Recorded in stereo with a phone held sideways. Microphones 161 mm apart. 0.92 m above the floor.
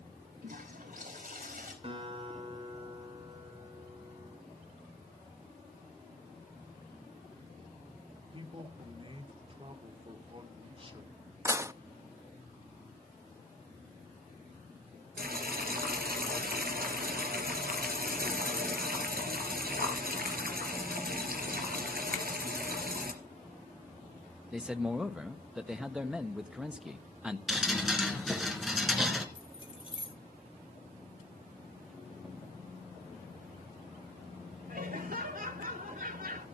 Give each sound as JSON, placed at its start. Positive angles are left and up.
{"t": 0.4, "sound": "a toilet flushing", "side_deg": -60, "distance_m": 4.5}
{"t": 1.8, "sound": "a guitar", "side_deg": -35, "distance_m": 4.0}
{"t": 8.3, "sound": "a man speaking", "side_deg": -35, "distance_m": 2.0}
{"t": 11.4, "sound": "dishes clattering", "side_deg": -15, "distance_m": 0.6}
{"t": 15.2, "sound": "boiling", "side_deg": -70, "distance_m": 3.0}
{"t": 22.1, "sound": "a finger snap", "side_deg": -65, "distance_m": 1.8}
{"t": 24.5, "sound": "a man speaking", "side_deg": -5, "distance_m": 1.1}
{"t": 27.5, "sound": "dripping", "side_deg": 0, "distance_m": 3.0}
{"t": 29.4, "sound": "keys jangling", "side_deg": 35, "distance_m": 2.0}
{"t": 34.7, "sound": "laughter", "side_deg": -60, "distance_m": 2.5}